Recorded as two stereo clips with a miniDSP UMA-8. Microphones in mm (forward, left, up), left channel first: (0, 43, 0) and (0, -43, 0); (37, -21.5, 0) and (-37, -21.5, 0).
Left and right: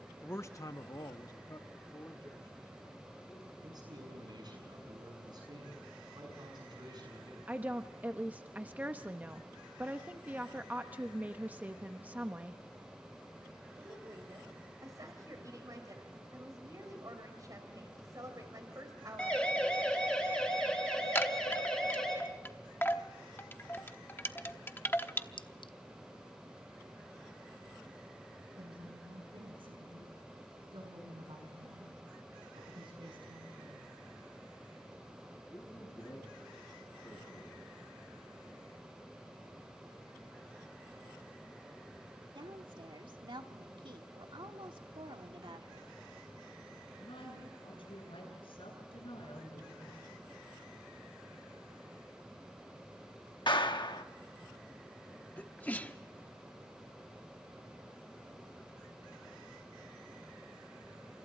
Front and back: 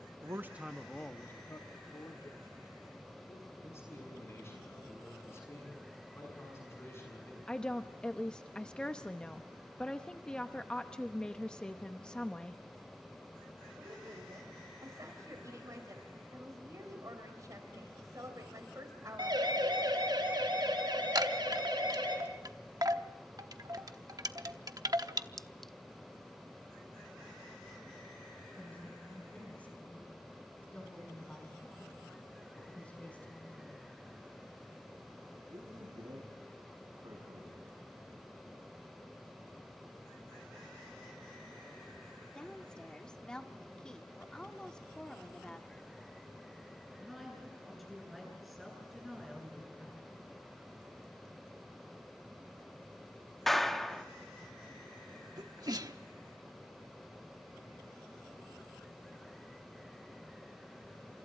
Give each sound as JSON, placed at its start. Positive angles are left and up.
{"t": 0.2, "sound": "a man speaking", "azimuth_deg": 150, "distance_m": 0.8}
{"t": 3.6, "sound": "a man speaking", "azimuth_deg": -55, "distance_m": 8.5}
{"t": 7.5, "sound": "a woman speaking", "azimuth_deg": -55, "distance_m": 0.9}
{"t": 13.8, "sound": "a woman speaking", "azimuth_deg": -140, "distance_m": 4.0}
{"t": 19.2, "sound": "a siren", "azimuth_deg": 170, "distance_m": 5.0}
{"t": 21.1, "sound": "a chime", "azimuth_deg": 155, "distance_m": 0.9}
{"t": 25.4, "sound": "a clink", "azimuth_deg": 85, "distance_m": 0.5}
{"t": 28.5, "sound": "a woman speaking", "azimuth_deg": -70, "distance_m": 5.5}
{"t": 35.5, "sound": "a man speaking", "azimuth_deg": 150, "distance_m": 7.0}
{"t": 42.4, "sound": "a woman speaking", "azimuth_deg": -80, "distance_m": 1.7}
{"t": 47.0, "sound": "a woman speaking", "azimuth_deg": 90, "distance_m": 8.5}
{"t": 53.5, "sound": "a clap", "azimuth_deg": 85, "distance_m": 1.1}
{"t": 55.4, "sound": "a sneeze", "azimuth_deg": 160, "distance_m": 1.2}